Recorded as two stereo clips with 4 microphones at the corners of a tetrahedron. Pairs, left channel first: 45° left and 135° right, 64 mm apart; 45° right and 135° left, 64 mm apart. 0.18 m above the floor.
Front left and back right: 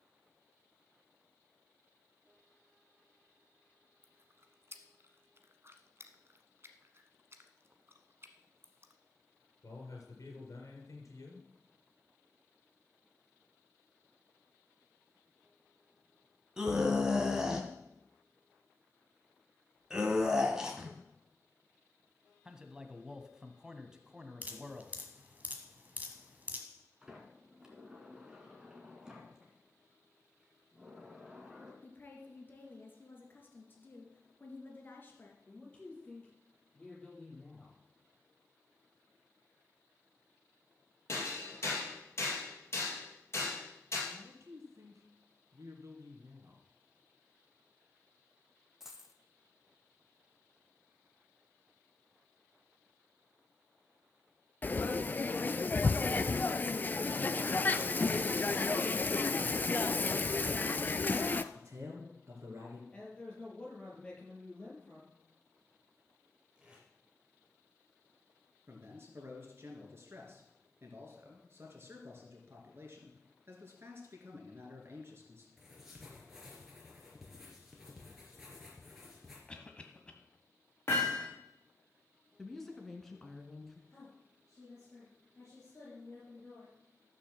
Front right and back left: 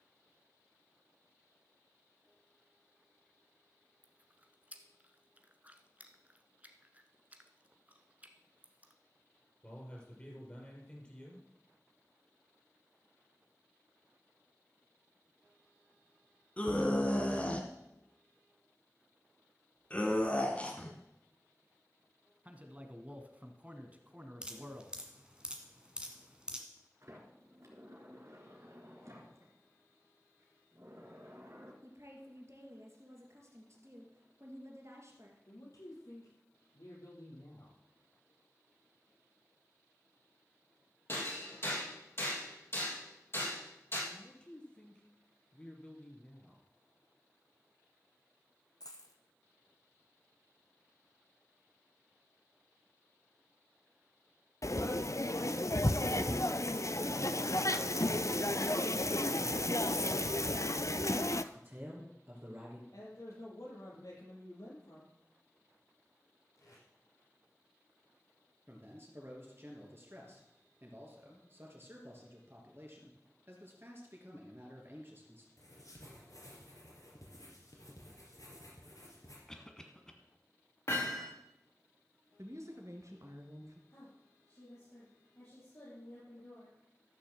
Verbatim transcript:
Well, have the Beetle done anything to you? Hunted like a wolf from corner to corner of the world. He prayed for you daily as he was accustomed to do when he lived at Eichberg. And what do you think we are building now? We are building now. A tale of the ragged. And if there's no wood around to make him a new limb from. From thence arose general distress, and also such a surplusage of population as was fast becoming a matter of anxious concern. The music of ancient Ireland. Oh, she whispered as she stood in the open door.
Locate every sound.
4.0 s chewing: 170° right, 1.1 m
9.6 s a man speaking: 20° left, 4 m
16.6 s a scream: 70° right, 1.6 m
22.4 s a man speaking: 160° left, 1.3 m
24.4 s dripping: 165° right, 1.6 m
27.0 s a sliding door: 150° left, 2.5 m
31.8 s a woman speaking: 100° left, 3 m
35.5 s a man speaking: 30° right, 5 m
41.1 s hammering: straight ahead, 4 m
44.1 s a man speaking: 115° right, 2.5 m
48.8 s a dropped coin: 50° right, 1.2 m
54.6 s frying: 15° right, 0.5 m
61.5 s a man speaking: straight behind, 3.5 m
62.9 s a man speaking: 25° right, 4.5 m
66.5 s tape being pulled: 60° right, 5 m
68.7 s a man speaking: straight behind, 3.5 m
75.6 s writing: 50° right, 3.5 m
79.5 s a cough: 15° left, 1.4 m
80.9 s hammering: 5° right, 5 m
82.4 s a woman speaking: 130° left, 2.0 m
83.9 s a woman speaking: 5° right, 4.5 m